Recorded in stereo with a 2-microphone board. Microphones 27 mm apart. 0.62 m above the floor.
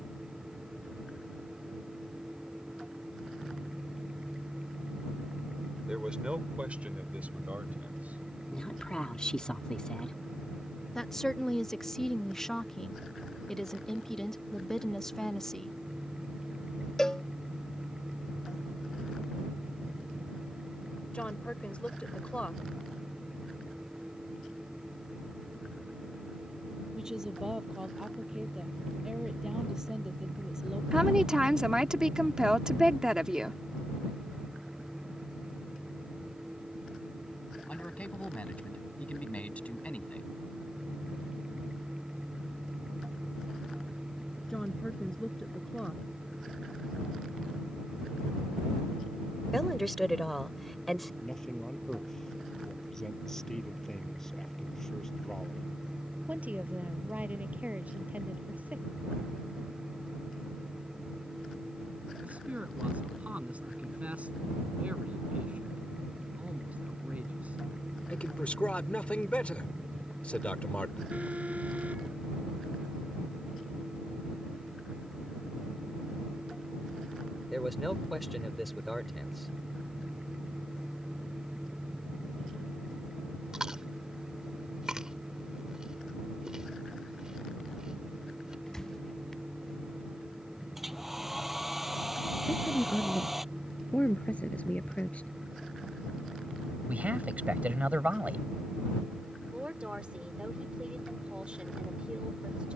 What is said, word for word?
There was no question of this with Artax. Not proud, she softly said. That certainly is exceedingly shocking. It is an impudent, libidinous fantasy. John Perkins looked at the clock. Which is above, called Apocata. Ere it down descendeth into its local... How many times am I to be compelled to beg that of you? Under a capable management, he can be made to do anything. John Perkins looked at the clock. Bell understood it all, and... Nothing on earth will represent the state of things after the first volley. Twenty of them ride in a carriage intended for six. The spirit was upon us, I confess, very impatient, almost outrageous. I can prescribe nothing better, said Doctor Martin. There was no question of this with Artax. More impressive as we approached. We half expected another volley. Lord Darcy, though he pleaded compulsion and appealed for his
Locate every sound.
5.9 s a man speaking: 30° right (ahead or behind); by 8.2 s 75° right (ahead or behind)
8.5 s a woman speaking: 30° left (ahead or behind)
10.9 s a woman speaking: 15° left (ahead or behind)
17.0 s a cowbell: 20° left (ahead or behind)
21.1 s a woman speaking: 45° left (ahead or behind)
26.9 s a woman speaking: 25° right (ahead or behind)
30.9 s a woman speaking: 30° right (ahead or behind)
37.7 s a man speaking: 55° left (ahead or behind)
44.5 s a woman speaking: 20° left (ahead or behind)
49.5 s a woman speaking: centre (ahead or behind)
51.2 s a man speaking: 15° left (ahead or behind)
56.3 s a woman speaking: 70° right (ahead or behind)
62.2 s a man speaking: 65° right (ahead or behind)
68.1 s a man speaking: 55° left (ahead or behind)
71.1 s an alarm: 65° right (ahead or behind)
77.5 s a man speaking: centre (ahead or behind)
83.5 s chewing: 30° right (ahead or behind)
88.7 s a squeak: 15° left (ahead or behind)
90.8 s a hair dryer: 10° right (ahead or behind)
92.5 s a woman speaking: 55° left (ahead or behind)
96.9 s a man speaking: 75° right (ahead or behind)
99.5 s a woman speaking: 45° right (ahead or behind)